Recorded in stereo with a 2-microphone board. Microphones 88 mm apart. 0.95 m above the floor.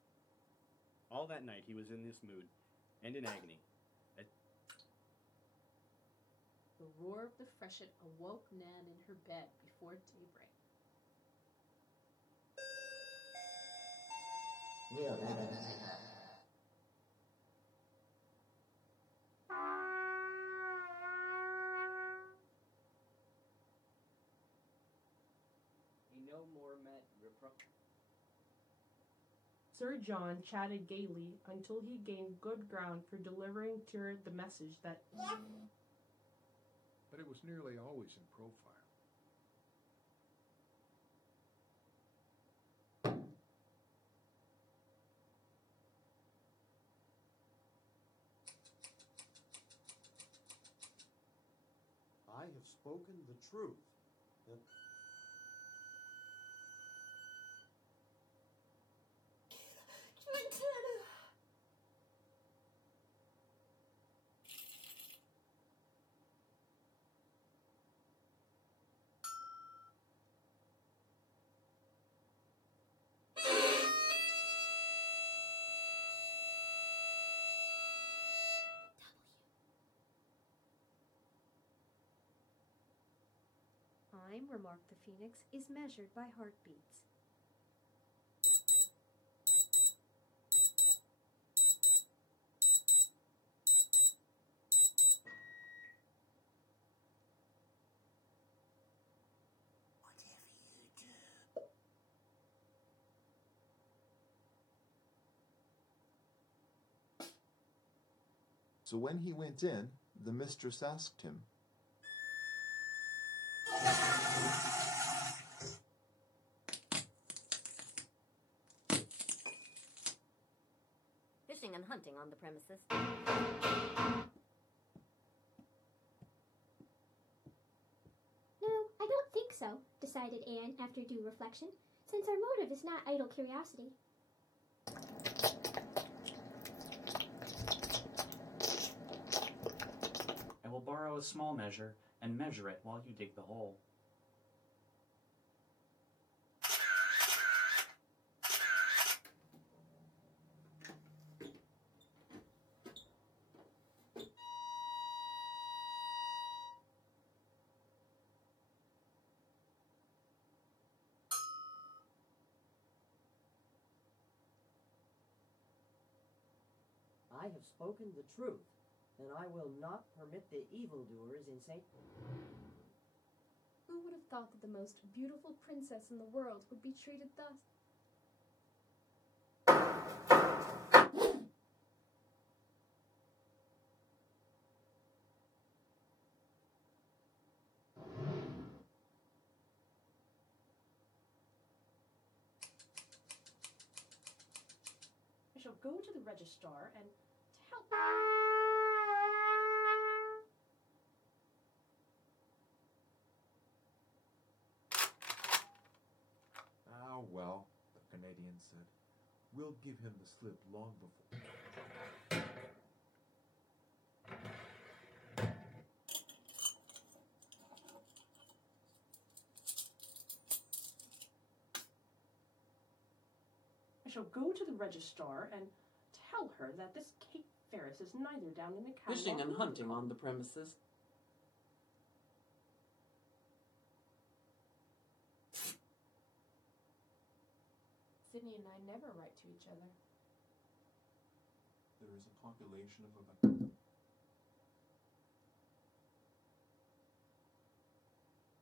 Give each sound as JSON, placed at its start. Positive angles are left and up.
{"t": 1.1, "sound": "a man speaking", "side_deg": 20, "distance_m": 0.5}
{"t": 3.2, "sound": "a splash", "side_deg": -70, "distance_m": 2.5}
{"t": 4.7, "sound": "dripping", "side_deg": -65, "distance_m": 3.0}
{"t": 6.8, "sound": "a woman speaking", "side_deg": 40, "distance_m": 0.9}
{"t": 12.6, "sound": "a doorbell", "side_deg": -35, "distance_m": 1.0}
{"t": 19.5, "sound": "a trumpet", "side_deg": -35, "distance_m": 1.1}
{"t": 26.1, "sound": "a man speaking", "side_deg": -35, "distance_m": 1.7}
{"t": 27.6, "sound": "a finger snap", "side_deg": -80, "distance_m": 2.5}
{"t": 29.7, "sound": "a woman speaking", "side_deg": -25, "distance_m": 0.7}
{"t": 35.1, "sound": "a child speaking", "side_deg": -50, "distance_m": 3.0}
{"t": 37.1, "sound": "a man speaking", "side_deg": -20, "distance_m": 0.6}
{"t": 43.0, "sound": "a thud", "side_deg": -45, "distance_m": 0.8}
{"t": 48.5, "sound": "scissors", "side_deg": -55, "distance_m": 2.0}
{"t": 52.3, "sound": "a man speaking", "side_deg": 40, "distance_m": 1.0}
{"t": 54.7, "sound": "a violin", "side_deg": -45, "distance_m": 1.7}
{"t": 59.5, "sound": "a sneeze", "side_deg": -65, "distance_m": 1.9}
{"t": 64.4, "sound": "keys jangling", "side_deg": 80, "distance_m": 1.5}
{"t": 69.2, "sound": "a bell", "side_deg": -10, "distance_m": 0.7}
{"t": 73.4, "sound": "a violin", "side_deg": -70, "distance_m": 2.5}
{"t": 79.0, "sound": "whispering", "side_deg": -35, "distance_m": 1.9}
{"t": 84.1, "sound": "a woman speaking", "side_deg": 5, "distance_m": 0.9}
{"t": 88.4, "sound": "an alarm", "side_deg": -30, "distance_m": 1.5}
{"t": 95.2, "sound": "a microwave", "side_deg": 30, "distance_m": 1.1}
{"t": 100.0, "sound": "whispering", "side_deg": 30, "distance_m": 0.6}
{"t": 101.6, "sound": "a pop", "side_deg": -50, "distance_m": 1.0}
{"t": 107.2, "sound": "a snare drum", "side_deg": 45, "distance_m": 1.1}
{"t": 108.9, "sound": "a man speaking", "side_deg": 55, "distance_m": 0.5}
{"t": 112.0, "sound": "a violin", "side_deg": 25, "distance_m": 1.1}
{"t": 113.7, "sound": "a toilet flushing", "side_deg": -40, "distance_m": 1.1}
{"t": 116.7, "sound": "chewing", "side_deg": -10, "distance_m": 1.0}
{"t": 119.5, "sound": "a piano", "side_deg": -55, "distance_m": 0.5}
{"t": 121.5, "sound": "a woman speaking", "side_deg": 20, "distance_m": 0.5}
{"t": 122.9, "sound": "hammering", "side_deg": -10, "distance_m": 1.0}
{"t": 124.3, "sound": "footsteps", "side_deg": 25, "distance_m": 1.6}
{"t": 128.6, "sound": "a woman speaking", "side_deg": -45, "distance_m": 0.6}
{"t": 134.9, "sound": "chewing", "side_deg": 35, "distance_m": 0.6}
{"t": 140.6, "sound": "a man speaking", "side_deg": -20, "distance_m": 1.8}
{"t": 146.6, "sound": "a camera shutter", "side_deg": -65, "distance_m": 2.5}
{"t": 149.2, "sound": "footsteps", "side_deg": 20, "distance_m": 1.1}
{"t": 154.4, "sound": "a violin", "side_deg": 45, "distance_m": 1.1}
{"t": 161.3, "sound": "a bell", "side_deg": -70, "distance_m": 2.5}
{"t": 167.3, "sound": "a man speaking", "side_deg": -10, "distance_m": 0.9}
{"t": 171.9, "sound": "a whoosh", "side_deg": 35, "distance_m": 1.0}
{"t": 173.9, "sound": "a woman speaking", "side_deg": 35, "distance_m": 1.1}
{"t": 179.7, "sound": "hammering", "side_deg": -40, "distance_m": 1.3}
{"t": 181.1, "sound": "a whoosh", "side_deg": -55, "distance_m": 0.9}
{"t": 188.0, "sound": "a whoosh", "side_deg": -45, "distance_m": 2.0}
{"t": 192.6, "sound": "scissors", "side_deg": -5, "distance_m": 1.2}
{"t": 195.6, "sound": "a woman speaking", "side_deg": -40, "distance_m": 1.6}
{"t": 197.9, "sound": "a trumpet", "side_deg": -55, "distance_m": 1.4}
{"t": 204.9, "sound": "a rattle", "side_deg": 15, "distance_m": 0.6}
{"t": 206.9, "sound": "a man speaking", "side_deg": -55, "distance_m": 0.6}
{"t": 211.3, "sound": "a cupboard door", "side_deg": -5, "distance_m": 0.6}
{"t": 216.1, "sound": "cutlery clinking", "side_deg": -70, "distance_m": 0.7}
{"t": 221.7, "sound": "breaking glass", "side_deg": -75, "distance_m": 3.0}
{"t": 224.1, "sound": "a woman speaking", "side_deg": -45, "distance_m": 1.9}
{"t": 229.1, "sound": "a woman speaking", "side_deg": 70, "distance_m": 1.0}
{"t": 235.5, "sound": "tape being pulled", "side_deg": -85, "distance_m": 1.7}
{"t": 238.2, "sound": "a woman speaking", "side_deg": 50, "distance_m": 1.3}
{"t": 242.0, "sound": "a man speaking", "side_deg": -80, "distance_m": 2.5}
{"t": 243.4, "sound": "a thud", "side_deg": -45, "distance_m": 0.6}